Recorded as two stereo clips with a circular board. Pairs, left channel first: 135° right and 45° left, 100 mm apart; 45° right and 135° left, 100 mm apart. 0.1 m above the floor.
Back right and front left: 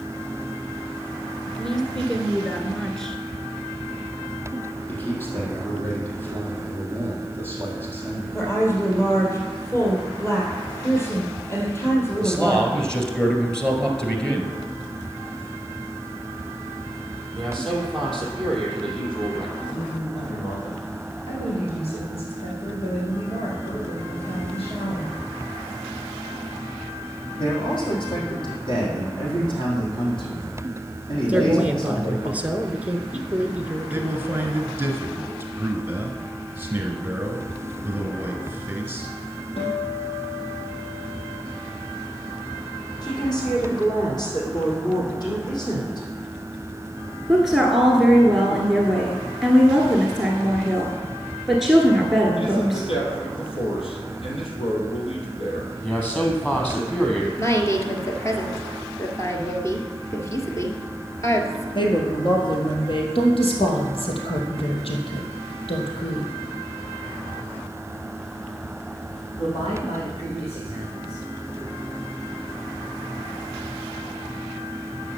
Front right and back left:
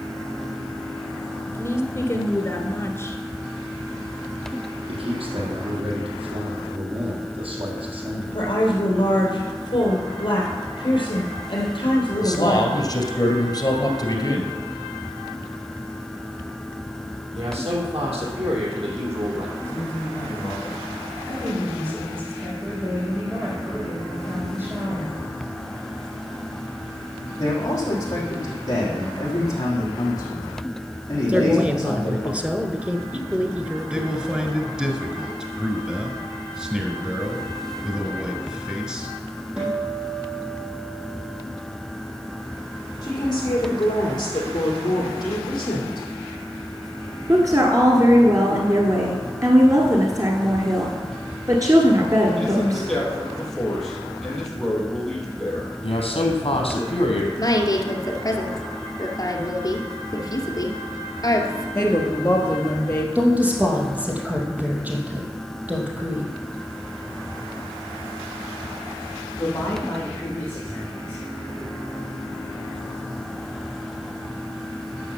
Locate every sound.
1.5 s a woman speaking: 60° right, 1.4 m
4.9 s a man speaking: 155° left, 4 m
8.3 s a woman speaking: 75° right, 3 m
12.2 s a man speaking: 55° right, 2.0 m
17.4 s a man speaking: 140° left, 4 m
19.6 s a man speaking: 115° right, 4 m
21.3 s a woman speaking: 155° right, 5.5 m
27.4 s a man speaking: 100° right, 4.5 m
31.3 s a man speaking: 85° left, 1.1 m
33.9 s a man speaking: 65° left, 1.3 m
39.6 s a guitar: 145° right, 3.5 m
43.0 s a woman speaking: 90° right, 4.5 m
47.3 s a woman speaking: 130° left, 1.4 m
52.4 s a man speaking: 130° right, 3.5 m
55.8 s a man speaking: 60° right, 3 m
57.4 s a woman speaking: 85° right, 1.7 m
61.8 s a woman speaking: 110° right, 2.5 m
63.1 s a woman speaking: 150° right, 3 m
69.4 s a man speaking: 115° right, 4.5 m